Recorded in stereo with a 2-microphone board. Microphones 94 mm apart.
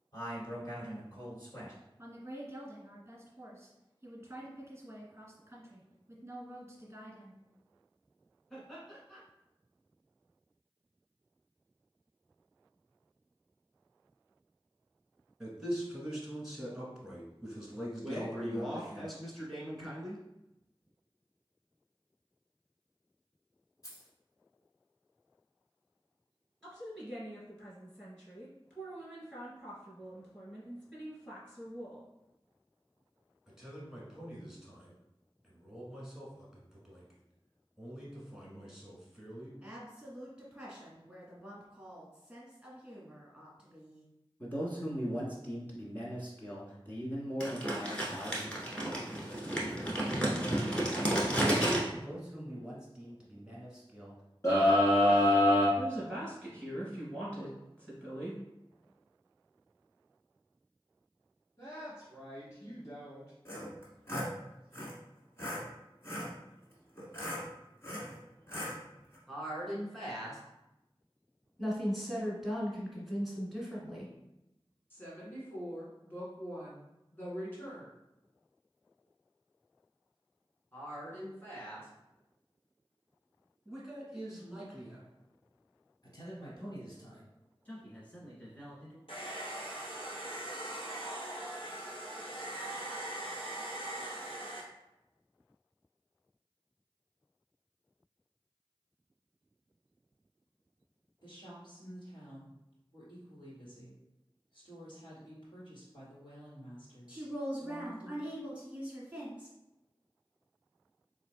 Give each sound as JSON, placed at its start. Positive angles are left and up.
{"t": 0.1, "sound": "a man speaking", "side_deg": 40, "distance_m": 2.0}
{"t": 2.0, "sound": "a woman speaking", "side_deg": -25, "distance_m": 1.7}
{"t": 8.5, "sound": "laughter", "side_deg": 5, "distance_m": 1.4}
{"t": 15.4, "sound": "a man speaking", "side_deg": -5, "distance_m": 1.2}
{"t": 18.0, "sound": "a man speaking", "side_deg": 0, "distance_m": 1.3}
{"t": 23.8, "sound": "keys jangling", "side_deg": 40, "distance_m": 1.1}
{"t": 26.6, "sound": "a woman speaking", "side_deg": 5, "distance_m": 1.8}
{"t": 33.5, "sound": "a man speaking", "side_deg": -5, "distance_m": 1.2}
{"t": 39.6, "sound": "a woman speaking", "side_deg": -10, "distance_m": 1.3}
{"t": 44.4, "sound": "a man speaking", "side_deg": 20, "distance_m": 1.1}
{"t": 47.4, "sound": "crumpling", "side_deg": 10, "distance_m": 0.9}
{"t": 51.9, "sound": "a man speaking", "side_deg": -10, "distance_m": 1.1}
{"t": 54.4, "sound": "a scream", "side_deg": 35, "distance_m": 1.5}
{"t": 55.8, "sound": "a woman speaking", "side_deg": 10, "distance_m": 2.0}
{"t": 61.6, "sound": "a woman speaking", "side_deg": 30, "distance_m": 1.3}
{"t": 63.5, "sound": "sawing", "side_deg": 25, "distance_m": 1.2}
{"t": 69.3, "sound": "a woman speaking", "side_deg": 5, "distance_m": 1.2}
{"t": 71.6, "sound": "a woman speaking", "side_deg": 0, "distance_m": 1.2}
{"t": 74.9, "sound": "a woman speaking", "side_deg": 20, "distance_m": 1.5}
{"t": 80.7, "sound": "a woman speaking", "side_deg": 25, "distance_m": 1.9}
{"t": 83.7, "sound": "a man speaking", "side_deg": -5, "distance_m": 1.3}
{"t": 86.0, "sound": "a man speaking", "side_deg": 45, "distance_m": 1.9}
{"t": 87.7, "sound": "a man speaking", "side_deg": 15, "distance_m": 1.4}
{"t": 89.1, "sound": "a hair dryer", "side_deg": 75, "distance_m": 1.2}
{"t": 101.2, "sound": "a woman speaking", "side_deg": 55, "distance_m": 1.8}
{"t": 107.1, "sound": "a woman speaking", "side_deg": -10, "distance_m": 1.2}